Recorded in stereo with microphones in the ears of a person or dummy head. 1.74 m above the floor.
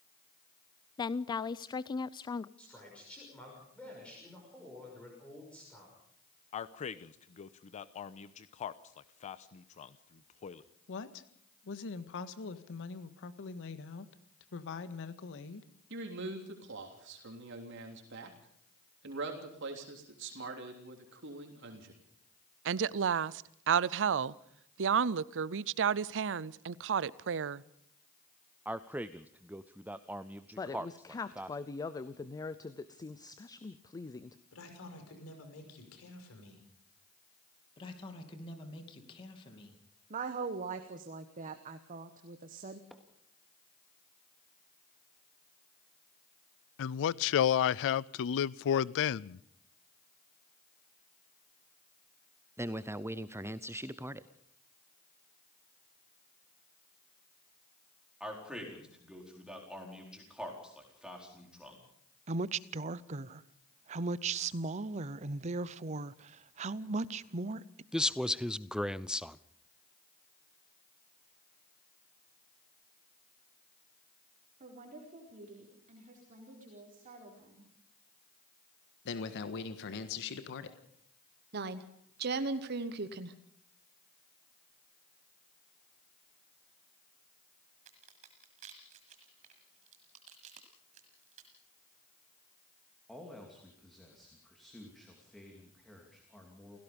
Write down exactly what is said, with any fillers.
Then Dolly striking out stronger. Striped Chipmunk vanished in a hole under an old stump. Our Kragans could go through that army of Jakarps like fast neutrons through toilet. What? Was it impossible if the money were properly laid out to provide medical aid? He removed the cloths from the young man's back and rubbed the places that smarted with a cooling unguent. And at last, out of hell, the onlooker reached out his hands and caught at prayer. Our Kragans could go through that army of Jakarps. But it was capped like by the other with a narrative that seemed specially pleasing to... But I thought I could never make you care for me. But I thought I could never make you care for me. My whole life was like that, I thought, with a sudden... And what shall I have to live for then? Then, without waiting for an answer, she departed. Our Kragans could go through that army of Jakarps like fast neutrons. How much darker, how much smaller, and therefore, how much more... This was his grandson. Her wonderful beauty and her splendid jewels startled him. Then, without waiting for an answer, she departed. Nine. German Prunenkuchen. All else we possess and pursue shall fade and perish, our moral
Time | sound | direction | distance
1.0 | a woman speaking | 25° left (ahead or behind) | 0.5 m
2.6 | a man speaking | 10° left (ahead or behind) | 6 m
6.5 | a man speaking | 35° left (ahead or behind) | 0.9 m
10.9 | a woman speaking | 70° left (ahead or behind) | 1.6 m
15.9 | a man speaking | 65° right (ahead or behind) | 3.5 m
22.6 | a woman speaking | 70° right (ahead or behind) | 0.6 m
28.6 | a man speaking | 5° right (ahead or behind) | 0.5 m
30.6 | a woman speaking | 20° left (ahead or behind) | 0.7 m
34.5 | a man speaking | 85° left | 6 m
37.8 | a man speaking | 30° left (ahead or behind) | 2.5 m
40.1 | a woman speaking | 40° right (ahead or behind) | 1.1 m
42.9 | a splash | centre (ahead or behind) | 1.3 m
46.8 | a man speaking | 70° left (ahead or behind) | 0.5 m
52.6 | a man speaking | 10° right (ahead or behind) | 0.6 m
58.2 | a man speaking | 5° right (ahead or behind) | 4.5 m
62.3 | a woman speaking | 40° right (ahead or behind) | 0.8 m
67.9 | a man speaking | centre (ahead or behind) | 0.5 m
74.6 | a woman speaking | 40° right (ahead or behind) | 4 m
79.0 | a man speaking | 65° left (ahead or behind) | 1.5 m
81.5 | a woman speaking | 60° right (ahead or behind) | 1.1 m
87.8 | a crack | 30° right (ahead or behind) | 1.9 m
93.1 | a man speaking | 5° left (ahead or behind) | 3 m